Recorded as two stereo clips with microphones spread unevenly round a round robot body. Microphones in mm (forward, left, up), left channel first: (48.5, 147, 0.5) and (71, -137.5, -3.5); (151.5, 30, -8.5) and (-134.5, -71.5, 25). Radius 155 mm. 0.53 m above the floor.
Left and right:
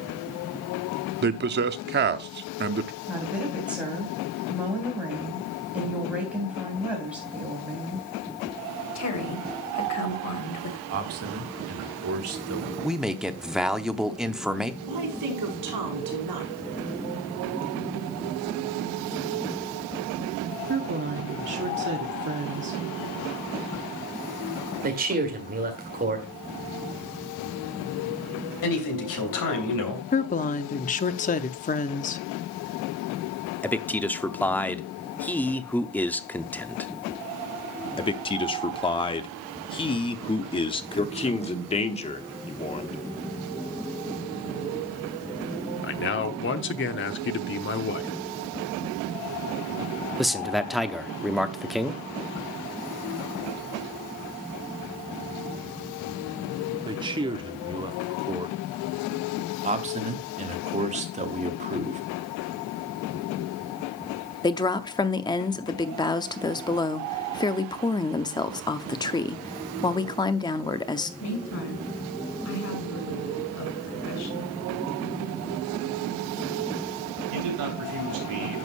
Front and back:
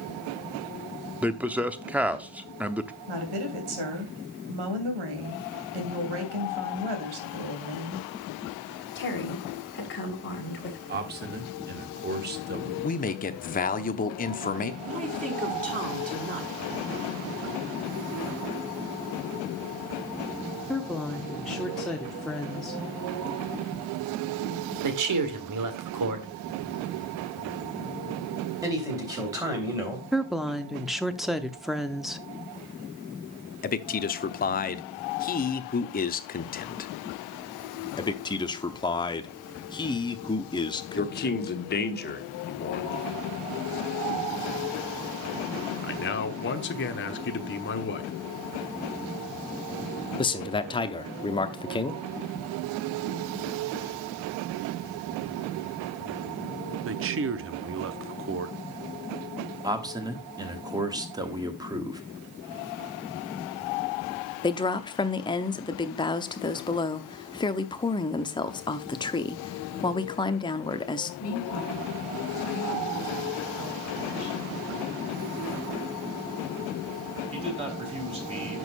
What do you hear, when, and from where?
1.2 s a man speaking: 70° right, 0.8 m
3.1 s a woman speaking: 170° right, 3 m
8.9 s a woman speaking: 70° left, 3 m
10.9 s a man speaking: 105° right, 1.8 m
12.8 s a man speaking: straight ahead, 0.9 m
14.8 s a woman speaking: 95° right, 4.5 m
20.7 s a woman speaking: 60° right, 1.1 m
24.8 s a man speaking: 145° right, 2 m
28.6 s a man speaking: 120° left, 3 m
30.1 s a woman speaking: 100° left, 0.6 m
33.6 s a man speaking: 15° left, 0.7 m
38.0 s a man speaking: 50° left, 0.7 m
40.9 s a man speaking: 40° left, 1.3 m
45.8 s a man speaking: 55° left, 1.1 m
50.2 s a man speaking: straight ahead, 0.8 m
56.9 s a man speaking: 145° right, 0.8 m
59.6 s a man speaking: 85° right, 1.3 m
64.4 s a woman speaking: 40° left, 0.7 m
71.2 s a woman speaking: 65° left, 5 m
77.3 s a man speaking: 90° right, 4 m